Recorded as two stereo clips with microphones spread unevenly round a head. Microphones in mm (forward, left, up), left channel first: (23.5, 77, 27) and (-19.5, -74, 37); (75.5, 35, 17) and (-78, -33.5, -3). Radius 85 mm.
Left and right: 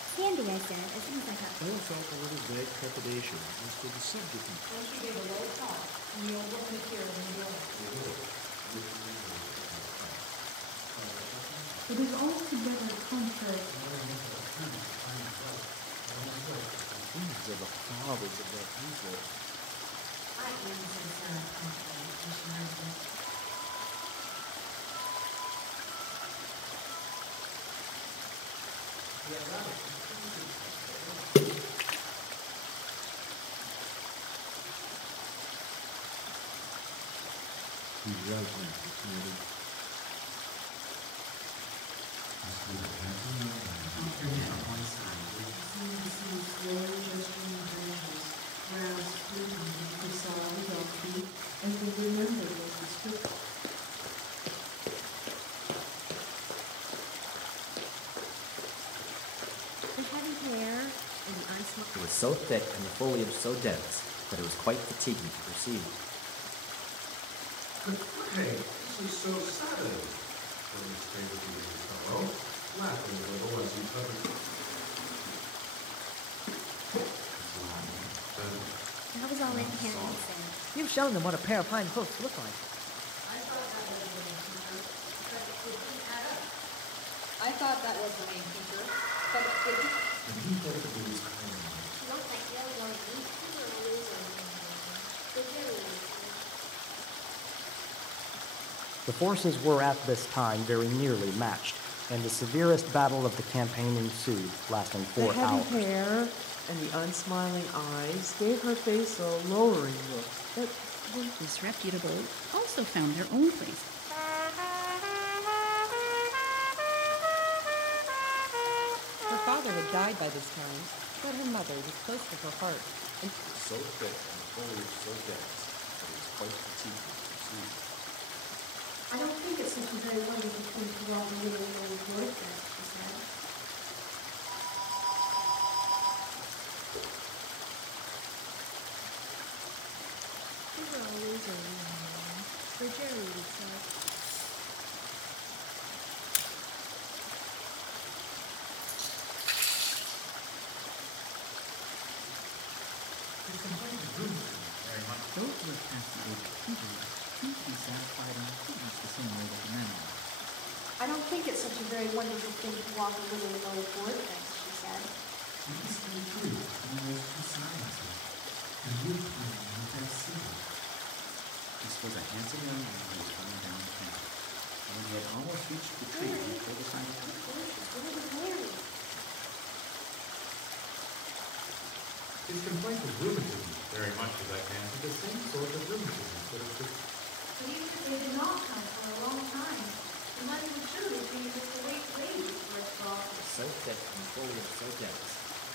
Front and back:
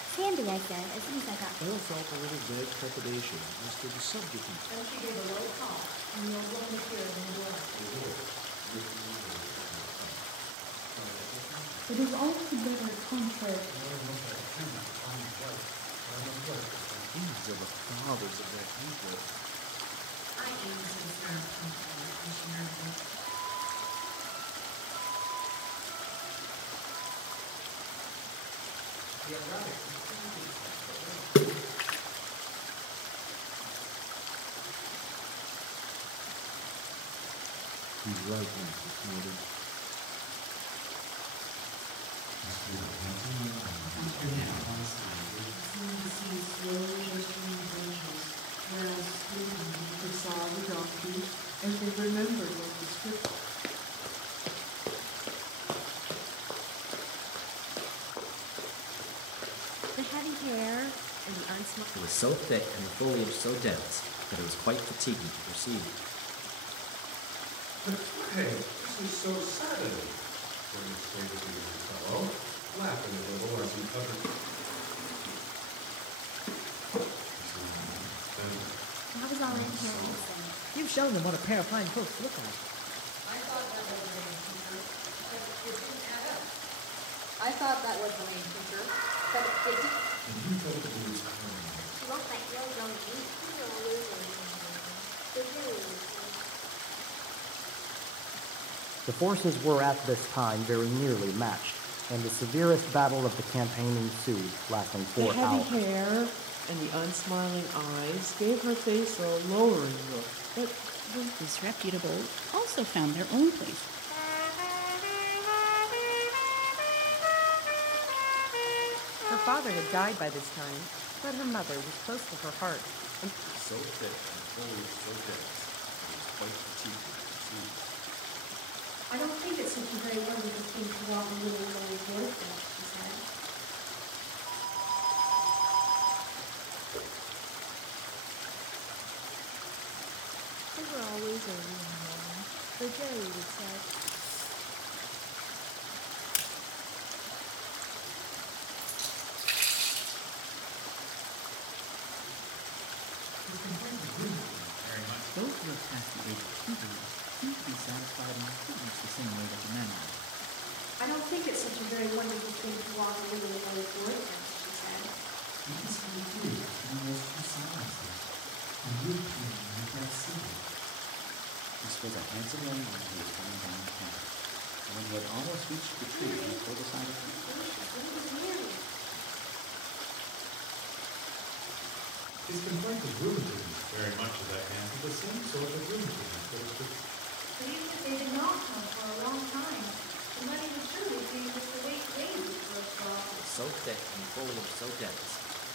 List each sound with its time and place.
0.1 s a woman speaking: 70° right, 0.6 m; by 1.5 s 75° right, 2 m
1.6 s a man speaking: 110° right, 1.1 m
4.7 s a woman speaking: 55° right, 4.5 m
7.7 s a man speaking: 125° right, 7 m
11.9 s a woman speaking: 100° right, 1.6 m
13.7 s a man speaking: 95° right, 3.5 m
17.1 s a man speaking: 175° right, 0.8 m
20.4 s a woman speaking: 170° right, 6.5 m
23.2 s a flute: 110° right, 3 m
29.2 s a man speaking: 50° right, 4 m
31.4 s a splash: 35° left, 0.8 m
38.0 s a man speaking: 120° right, 1.0 m
42.4 s a man speaking: 100° right, 7.5 m
43.8 s a man speaking: 110° right, 8 m
45.5 s a woman speaking: 105° right, 8.5 m
50.0 s a woman speaking: 60° right, 1.8 m
53.2 s running footsteps: 50° right, 1.1 m; by 59.9 s 80° right, 4 m
60.0 s a woman speaking: 125° right, 0.9 m
62.0 s a man speaking: straight ahead, 0.9 m
67.8 s a man speaking: 110° right, 4.5 m
74.2 s a drawer: 100° left, 2.5 m
77.4 s a man speaking: 175° left, 4.5 m
79.1 s a woman speaking: 40° left, 1.9 m
80.8 s a man speaking: straight ahead, 0.7 m
83.2 s a woman speaking: 100° right, 8 m
87.4 s a woman speaking: 135° left, 2 m
88.9 s an alarm: 100° right, 3 m
90.3 s a man speaking: 165° left, 3.5 m
91.9 s a woman speaking: 50° right, 3 m
93.4 s a woman speaking: 85° left, 3.5 m
99.1 s a man speaking: 155° left, 0.7 m
105.2 s a woman speaking: 145° left, 1.1 m
111.4 s a woman speaking: 120° right, 0.5 m
114.1 s a trumpet: 25° right, 0.9 m
119.3 s a woman speaking: 55° right, 0.6 m
123.4 s a man speaking: 20° left, 1.8 m
129.1 s a woman speaking: 115° right, 4.5 m
134.5 s a phone ringing: 150° right, 4.5 m
136.9 s a whoosh: 105° right, 4 m
140.8 s a woman speaking: 85° right, 0.7 m
143.9 s tape being pulled: 70° left, 3.5 m
148.8 s a splash: 110° right, 8 m
153.5 s a man speaking: 175° left, 4 m
155.3 s a man speaking: 120° right, 1.1 m
161.0 s a woman speaking: 10° right, 3 m
165.7 s a man speaking: 95° right, 7 m
171.8 s a man speaking: 95° right, 1.5 m
176.1 s a woman speaking: straight ahead, 2.5 m
182.5 s a man speaking: 155° left, 3.5 m
187.6 s a woman speaking: 110° right, 6 m
193.3 s a man speaking: 70° right, 1.4 m